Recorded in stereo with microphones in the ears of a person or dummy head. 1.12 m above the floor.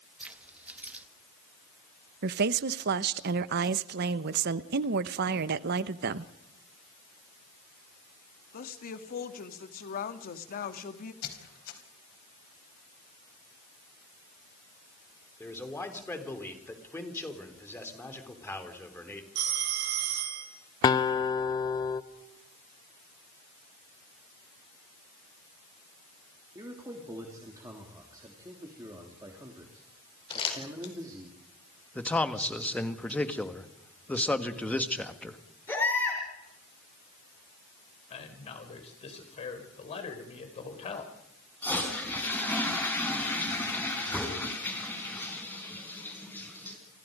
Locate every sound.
0.2 s keys jangling: 5° right (ahead or behind), 1.2 m
2.2 s a woman speaking: 55° right (ahead or behind), 0.8 m
8.5 s a woman speaking: 50° left (ahead or behind), 1.9 m
11.2 s a squeak: 50° left (ahead or behind), 4.5 m
15.4 s a man speaking: 10° left (ahead or behind), 3 m
19.4 s a phone ringing: 60° right (ahead or behind), 5.5 m
20.8 s a guitar: 25° left (ahead or behind), 1.0 m
26.6 s a man speaking: 15° right (ahead or behind), 3 m
30.3 s crumpling: 25° left (ahead or behind), 5 m
31.9 s a man speaking: 5° left (ahead or behind), 1.7 m
35.7 s a baby crying: 15° left (ahead or behind), 8 m
38.1 s a man speaking: 35° left (ahead or behind), 4 m
41.6 s a toilet flushing: 10° left (ahead or behind), 4 m